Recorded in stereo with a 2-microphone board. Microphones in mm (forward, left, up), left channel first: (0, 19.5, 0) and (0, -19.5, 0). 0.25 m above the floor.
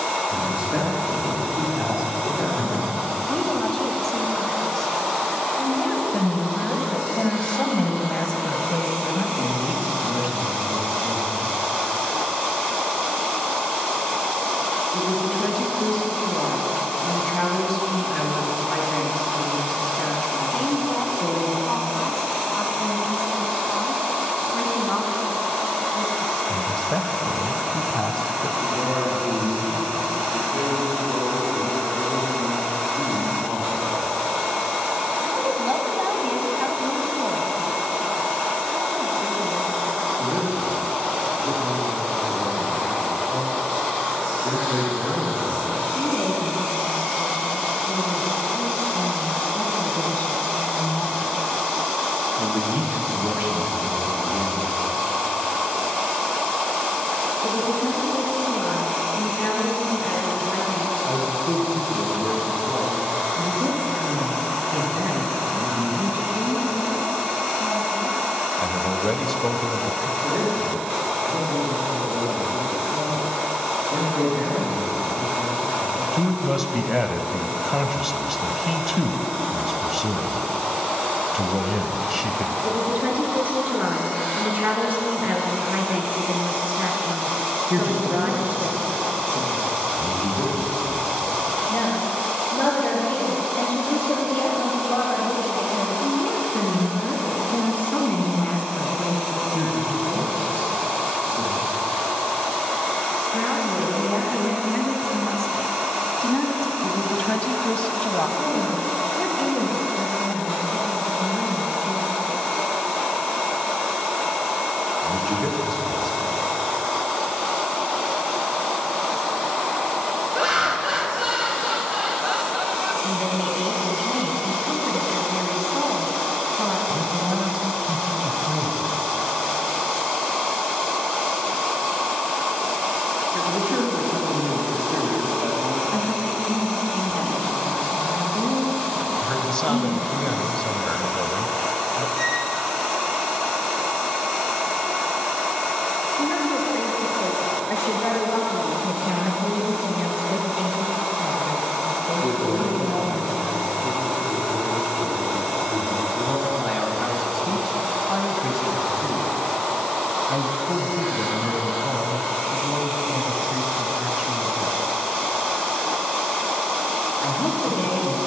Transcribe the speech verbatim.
and respect for other key tasks for everyone. Oh, I should have seen that. I have been heard that there are so many tasks for employees currently. Yes, it was the twenty-first of July, and the travelers came out by ranks to leave Saskatchewan. Een volgende alvast afgelopen breaking off and respect for those key tasks for Underneath the Washington begins. It was the twenty-fifth of July, and the travelers came out of my ranks. I was so people of working well. And we did um, and then when we interviewed I have already spoken of the picture. I don't know to it must be added the consciousness that he too was pursuing. To what end she could. It was the twenty-fifth of July, and the travelers came out of high banks of the North Saskatchewan, from broad and swift. What did you do? No, lowered our gear, and to move to the air on the bar by moving the air. I have been heard that there are so many tasks for employees. Gradually, the afternoon ended in Mustang. Tonight, it was the twenty-first of July. What is Where'd you get this place? And then they ate and drank and comforted their weary souls, taught. Then why not take people afraid? And the church was telling me it's serious. I heard the piano came down. I heard the sound of a piano somewhere in the building. I should rather welcome you mechanically with hands slipped into his pockets and faithfully multiply our powers of speech by increasing our tools. I told people of working well to go and get a taste of actual death. I hope the day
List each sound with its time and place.
0.3 s a man speaking: 30° right (ahead or behind), 4.5 m; by 2.9 s 25° right (ahead or behind), 7.5 m
3.3 s a woman speaking: 10° left (ahead or behind), 1.2 m
5.6 s a woman speaking: 30° left (ahead or behind), 1.7 m
9.4 s a man speaking: 50° right (ahead or behind), 3.5 m
14.9 s a woman speaking: 15° left (ahead or behind), 4.5 m
20.5 s a woman speaking: 25° left (ahead or behind), 2 m
26.5 s a man speaking: 15° left (ahead or behind), 1.0 m
28.6 s a man speaking: 35° right (ahead or behind), 6 m
35.2 s a woman speaking: 40° right (ahead or behind), 1.5 m
40.1 s a man speaking: 65° right (ahead or behind), 4.5 m
45.9 s a woman speaking: 55° left (ahead or behind), 2 m
52.4 s a man speaking: 70° right (ahead or behind), 3 m
57.4 s a woman speaking: 70° left (ahead or behind), 4 m
61.0 s a man speaking: 5° left (ahead or behind), 3 m
63.4 s a woman speaking: 70° right (ahead or behind), 4 m
66.3 s a woman speaking: 65° left (ahead or behind), 3 m
68.6 s a man speaking: 10° left (ahead or behind), 0.9 m
70.2 s a man speaking: 45° right (ahead or behind), 4 m
76.1 s a man speaking: 10° right (ahead or behind), 1.0 m
82.6 s a woman speaking: 55° right (ahead or behind), 3 m
87.7 s a man speaking: 75° right (ahead or behind), 3.5 m
90.0 s a man speaking: 50° left (ahead or behind), 3 m
91.7 s a woman speaking: 60° left (ahead or behind), 6 m
96.0 s a woman speaking: 50° left (ahead or behind), 2 m
99.5 s a man speaking: 65° right (ahead or behind), 3.5 m
103.3 s a woman speaking: 30° right (ahead or behind), 3 m
104.6 s a woman speaking: 20° left (ahead or behind), 1.8 m
106.8 s a woman speaking: 35° left (ahead or behind), 1.2 m
108.4 s a woman speaking: 30° left (ahead or behind), 4 m
115.0 s a man speaking: centre (ahead or behind), 3 m
120.3 s laughter: 20° right (ahead or behind), 1.5 m
123.0 s a woman speaking: 10° left (ahead or behind), 2 m
126.9 s a man speaking: 25° right (ahead or behind), 1.5 m
133.3 s a man speaking: 60° right (ahead or behind), 4.5 m
135.9 s a woman speaking: 45° left (ahead or behind), 6 m
139.2 s a man speaking: 20° left (ahead or behind), 1.0 m
142.2 s a violin: 10° left (ahead or behind), 6 m
146.2 s a woman speaking: 70° left (ahead or behind), 4.5 m
148.8 s a woman speaking: 30° right (ahead or behind), 4 m
152.2 s a man speaking: 20° left (ahead or behind), 5.5 m
156.1 s a man speaking: 5° right (ahead or behind), 2.5 m
160.3 s a man speaking: 30° right (ahead or behind), 1.6 m
167.2 s a man speaking: 65° left (ahead or behind), 5 m